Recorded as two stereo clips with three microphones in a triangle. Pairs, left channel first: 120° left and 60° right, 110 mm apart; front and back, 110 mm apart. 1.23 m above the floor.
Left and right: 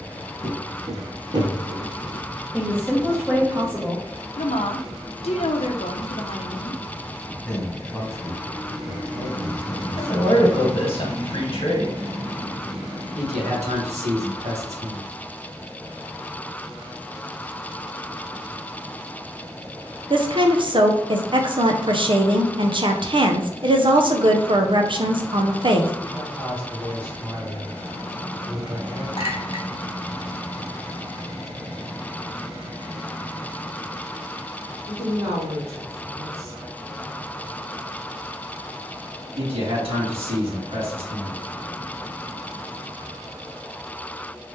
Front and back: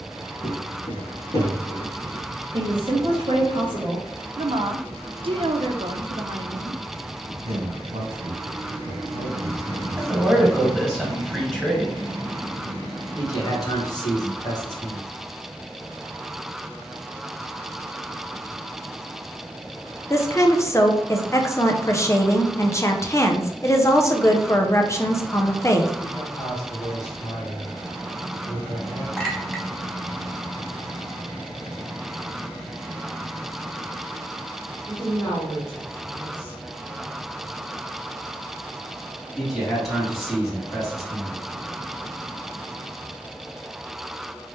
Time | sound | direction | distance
0.4 | footsteps | 10° right | 1.6 m
2.5 | a woman speaking | 140° right | 1.0 m
4.4 | a woman speaking | 145° left | 0.6 m
7.4 | a man speaking | 155° right | 1.8 m
10.0 | a man speaking | 95° left | 1.4 m
13.2 | a man speaking | 50° right | 1.1 m
20.1 | a woman speaking | 50° right | 0.6 m
26.0 | a man speaking | 5° left | 1.8 m
29.2 | a clink | 90° left | 1.1 m
34.9 | a woman speaking | 70° right | 1.8 m
39.4 | a man speaking | 85° right | 1.9 m